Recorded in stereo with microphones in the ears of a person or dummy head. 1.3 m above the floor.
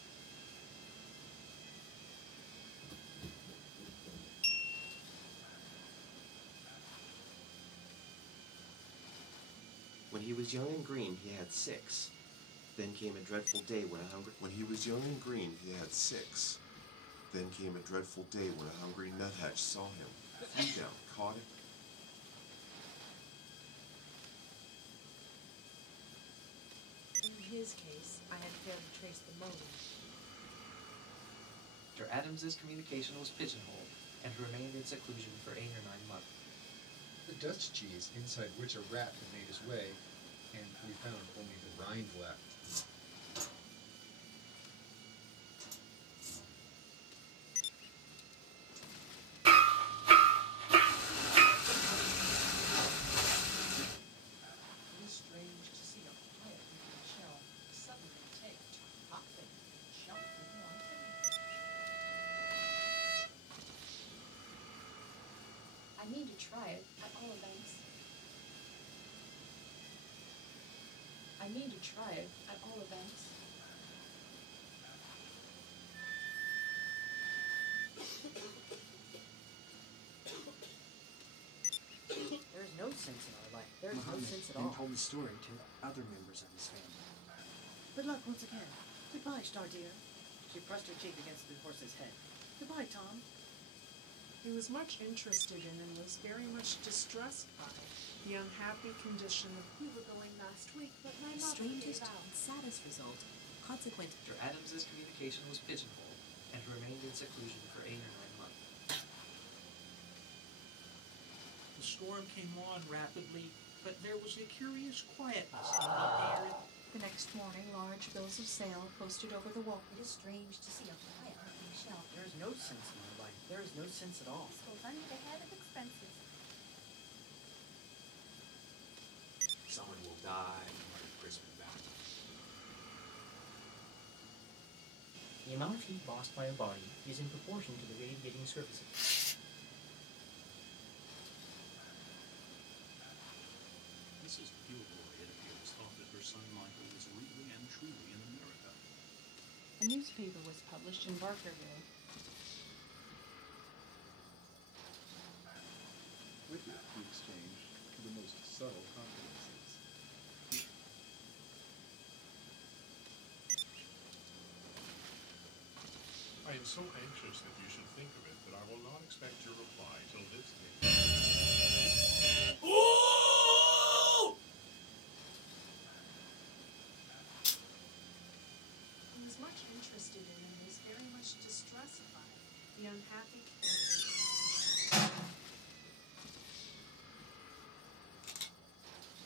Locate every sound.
2.5 s running footsteps: 15° right (ahead or behind), 1.7 m; by 4.3 s 40° left (ahead or behind), 1.6 m
4.4 s a clink: 10° left (ahead or behind), 0.5 m
10.1 s a man speaking: 5° right (ahead or behind), 0.7 m
14.4 s a man speaking: 75° left (ahead or behind), 0.5 m
20.4 s a sneeze: 50° left (ahead or behind), 0.9 m
27.2 s a woman speaking: 30° left (ahead or behind), 0.6 m
32.0 s a man speaking: 30° right (ahead or behind), 1.3 m
37.3 s a man speaking: 20° right (ahead or behind), 1.6 m
42.5 s a cupboard door: 20° right (ahead or behind), 1.1 m
49.5 s hammering: 30° right (ahead or behind), 0.6 m
50.9 s breathing: 75° left (ahead or behind), 1.3 m
54.9 s a woman speaking: 15° right (ahead or behind), 1.5 m
60.1 s a trumpet: 20° right (ahead or behind), 1.5 m
66.0 s a woman speaking: 65° left (ahead or behind), 1.2 m
71.4 s a woman speaking: 20° left (ahead or behind), 1.1 m
75.9 s a flute: 30° right (ahead or behind), 0.9 m
78.0 s a cough: 55° left (ahead or behind), 0.8 m
82.5 s a man speaking: 5° left (ahead or behind), 0.5 m
83.9 s a man speaking: 30° left (ahead or behind), 0.9 m
88.0 s a man speaking: 10° right (ahead or behind), 0.9 m
94.4 s a woman speaking: 60° right (ahead or behind), 0.8 m
99.8 s a woman speaking: 55° right (ahead or behind), 0.7 m
101.4 s a woman speaking: 70° left (ahead or behind), 0.6 m
104.2 s a man speaking: 75° left (ahead or behind), 1.3 m
108.9 s a gunshot: 50° right (ahead or behind), 0.5 m
111.8 s a man speaking: 60° right (ahead or behind), 0.9 m
115.5 s breathing: 20° right (ahead or behind), 1.3 m
116.9 s a woman speaking: 20° right (ahead or behind), 0.8 m
119.9 s a woman speaking: 15° right (ahead or behind), 1.5 m
122.1 s a man speaking: 5° right (ahead or behind), 1.3 m
124.5 s a woman speaking: 15° left (ahead or behind), 0.7 m
129.7 s a man speaking: 15° right (ahead or behind), 1.2 m
135.4 s a man speaking: 15° left (ahead or behind), 1.0 m
138.9 s tearing paper: 65° left (ahead or behind), 1.0 m
144.2 s a man speaking: 55° right (ahead or behind), 1.3 m
149.8 s a woman speaking: 20° right (ahead or behind), 0.6 m
156.5 s a man speaking: 10° right (ahead or behind), 0.6 m
160.5 s a clunk: 70° right (ahead or behind), 0.9 m
166.4 s a man speaking: 40° left (ahead or behind), 0.7 m
170.8 s a fire alarm: 30° right (ahead or behind), 1.4 m
172.6 s a scream: 75° left (ahead or behind), 1.5 m
177.4 s a camera shutter: 30° left (ahead or behind), 1.1 m
179.1 s a woman speaking: 65° left (ahead or behind), 1.4 m
183.6 s a door slam: 15° left (ahead or behind), 1.1 m
188.2 s a camera shutter: 50° left (ahead or behind), 0.5 m